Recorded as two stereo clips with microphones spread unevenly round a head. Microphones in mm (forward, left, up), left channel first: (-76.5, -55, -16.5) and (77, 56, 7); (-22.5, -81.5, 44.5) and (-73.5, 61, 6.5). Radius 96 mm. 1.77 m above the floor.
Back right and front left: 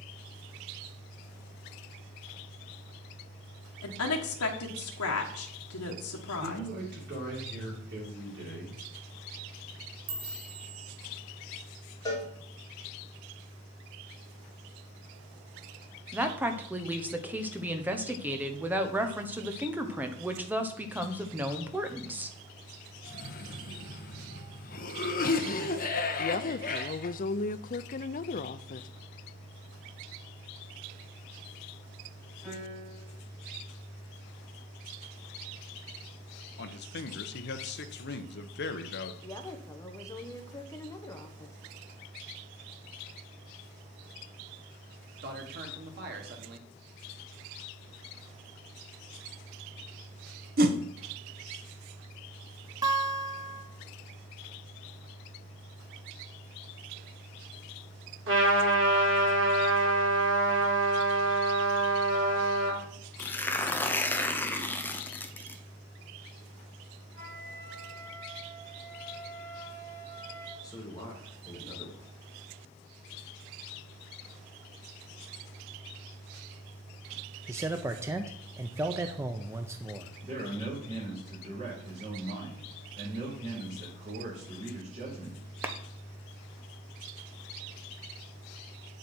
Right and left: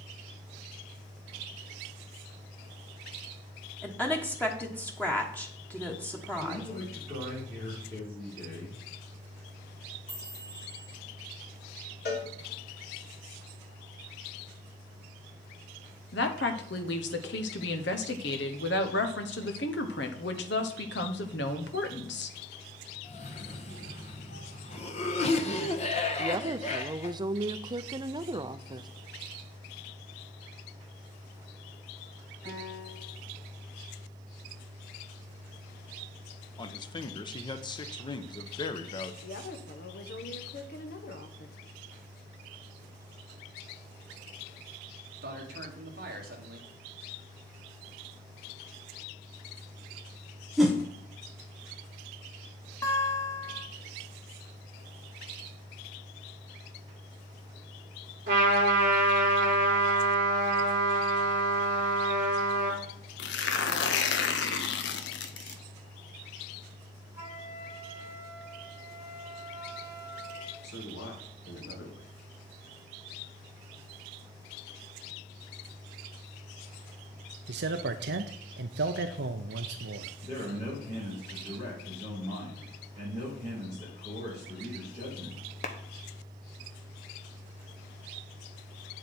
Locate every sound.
3.8 s a woman speaking: 145° right, 1.3 m
6.4 s a man speaking: 5° left, 6 m
10.1 s a chime: 20° left, 4.5 m
12.1 s a cowbell: 70° right, 3.5 m
16.1 s a woman speaking: 45° right, 1.1 m
23.0 s a cough: 100° right, 1.3 m
26.2 s a woman speaking: 175° left, 0.5 m
32.4 s a piano: 50° right, 6 m
36.6 s a man speaking: 115° right, 0.9 m
39.2 s a woman speaking: 70° right, 1.3 m
45.2 s a man speaking: 75° left, 1.8 m
50.6 s a whoosh: 10° left, 1.0 m
52.8 s a guitar: 20° right, 1.3 m
58.3 s a trumpet: 60° left, 4 m
63.2 s tearing paper: 65° right, 0.8 m
67.1 s a flute: 60° right, 4.5 m
70.6 s a man speaking: 70° right, 3 m
77.5 s a man speaking: 105° left, 0.6 m
80.2 s a man speaking: 15° right, 5.5 m
85.6 s a clap: 35° right, 0.9 m